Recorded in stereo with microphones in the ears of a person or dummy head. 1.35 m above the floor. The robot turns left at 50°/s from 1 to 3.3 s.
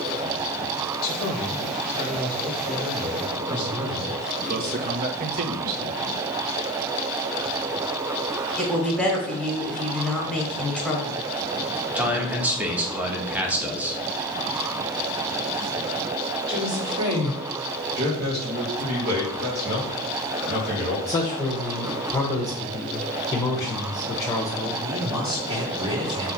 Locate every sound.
1.0 s a man speaking: 80° left, 0.8 m; by 4.2 s 30° right, 0.8 m
4.5 s a man speaking: 50° right (ahead or behind), 0.7 m
8.6 s a woman speaking: 5° left (ahead or behind), 1.2 m
11.9 s a man speaking: 10° right (ahead or behind), 0.9 m
16.5 s a woman speaking: 30° right (ahead or behind), 2.5 m
18.0 s a man speaking: 60° right (ahead or behind), 1.4 m
21.1 s a man speaking: 15° left (ahead or behind), 0.7 m
24.8 s a man speaking: 25° right (ahead or behind), 2.5 m